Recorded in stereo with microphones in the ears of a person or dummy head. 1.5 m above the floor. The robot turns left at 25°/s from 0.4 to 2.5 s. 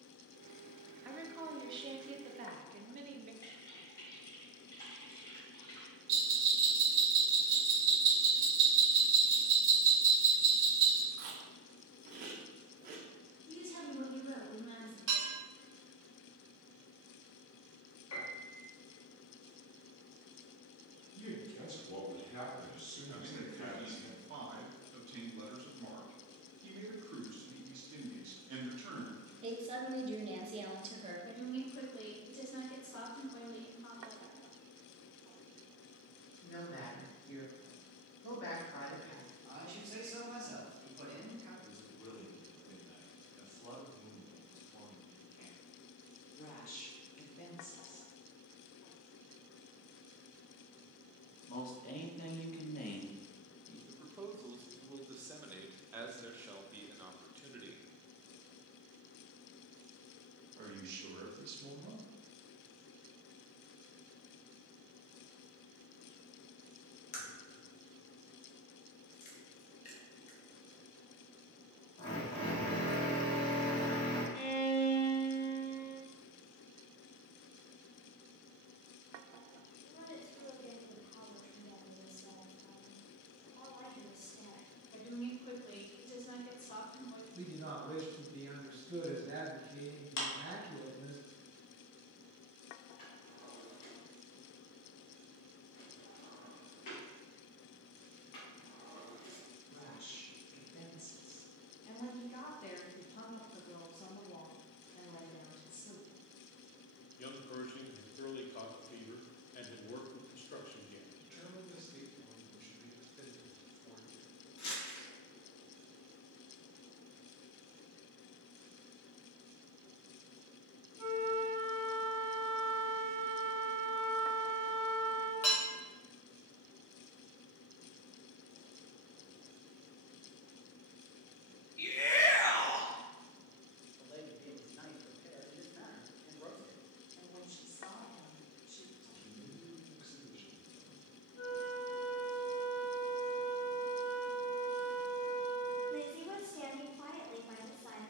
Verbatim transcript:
I recall your shanty at the back and many mixtures. You tell me what you will, we must. You guess what would happen as soon as the Caddies had five obtained letters of marque. He made a cruise to the East Indies and returned. Fate suddenly drew Nancy Ellen to her, but moving quickly, it does not get soft and oily and hot like that. No matter, dear. Go back by the path. I should say so myself. But in the captain was brilliant midnight. A flood of moonlight formed in the camp. Rash advances. Most anything you can name. The proposals will disseminate as there shall be an opportunity. Are you sure of this, Wilma? We do not wish to be understood as advocating for immaculateness. Rash advances. And when he got there, he hung up the robes on the wall and lay down to sleep. Young Pershing had thoroughly caught the fever and had worked with construction again. Determined the state form which should be expended for you.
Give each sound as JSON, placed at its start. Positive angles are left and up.
{"t": 1.1, "sound": "a woman speaking", "azimuth_deg": -10, "distance_m": 0.6}
{"t": 3.4, "sound": "typing on a keyboard", "side_deg": 15, "distance_m": 1.3}
{"t": 6.1, "sound": "a bell", "side_deg": -65, "distance_m": 1.7}
{"t": 11.1, "sound": "chewing", "side_deg": -40, "distance_m": 0.5}
{"t": 13.5, "sound": "a woman speaking", "side_deg": 65, "distance_m": 2.0}
{"t": 15.1, "sound": "dishes clattering", "side_deg": -65, "distance_m": 1.3}
{"t": 18.1, "sound": "a piano", "side_deg": 80, "distance_m": 1.2}
{"t": 21.1, "sound": "a man speaking", "side_deg": 80, "distance_m": 1.5}
{"t": 23.1, "sound": "a man speaking", "side_deg": -75, "distance_m": 0.8}
{"t": 29.4, "sound": "a woman speaking", "side_deg": -35, "distance_m": 0.8}
{"t": 31.2, "sound": "a woman speaking", "side_deg": 65, "distance_m": 1.1}
{"t": 36.4, "sound": "a man speaking", "side_deg": 60, "distance_m": 1.4}
{"t": 39.4, "sound": "a man speaking", "side_deg": -40, "distance_m": 1.7}
{"t": 41.6, "sound": "a man speaking", "side_deg": 70, "distance_m": 1.6}
{"t": 46.4, "sound": "a woman speaking", "side_deg": 40, "distance_m": 0.9}
{"t": 51.5, "sound": "a man speaking", "side_deg": 40, "distance_m": 0.7}
{"t": 53.9, "sound": "a man speaking", "side_deg": -15, "distance_m": 0.5}
{"t": 60.6, "sound": "a man speaking", "side_deg": -60, "distance_m": 0.8}
{"t": 67.1, "sound": "a crack", "side_deg": 35, "distance_m": 0.8}
{"t": 72.0, "sound": "a drill", "side_deg": 80, "distance_m": 1.1}
{"t": 74.3, "sound": "a violin", "side_deg": 50, "distance_m": 0.6}
{"t": 79.8, "sound": "a woman speaking", "side_deg": 55, "distance_m": 0.9}
{"t": 84.9, "sound": "a woman speaking", "side_deg": 45, "distance_m": 0.9}
{"t": 87.3, "sound": "a man speaking", "side_deg": -75, "distance_m": 1.6}
{"t": 90.2, "sound": "a clap", "side_deg": 60, "distance_m": 0.8}
{"t": 93.0, "sound": "a drawer", "side_deg": 55, "distance_m": 1.8}
{"t": 99.7, "sound": "a woman speaking", "side_deg": 45, "distance_m": 1.8}
{"t": 101.8, "sound": "a woman speaking", "side_deg": 40, "distance_m": 0.6}
{"t": 107.2, "sound": "a man speaking", "side_deg": 45, "distance_m": 0.5}
{"t": 111.2, "sound": "a man speaking", "side_deg": -5, "distance_m": 1.2}
{"t": 114.6, "sound": "crumpling", "side_deg": 80, "distance_m": 1.2}
{"t": 121.0, "sound": "a flute", "side_deg": -25, "distance_m": 1.3}
{"t": 125.4, "sound": "dishes clattering", "side_deg": 10, "distance_m": 0.9}
{"t": 131.8, "sound": "a shout", "side_deg": 10, "distance_m": 0.6}
{"t": 134.0, "sound": "a man speaking", "side_deg": 20, "distance_m": 0.6}
{"t": 137.2, "sound": "a woman speaking", "side_deg": 50, "distance_m": 0.7}
{"t": 138.9, "sound": "a man speaking", "side_deg": 20, "distance_m": 1.0}
{"t": 141.4, "sound": "a flute", "side_deg": 65, "distance_m": 0.5}
{"t": 145.9, "sound": "a woman speaking", "side_deg": 15, "distance_m": 0.6}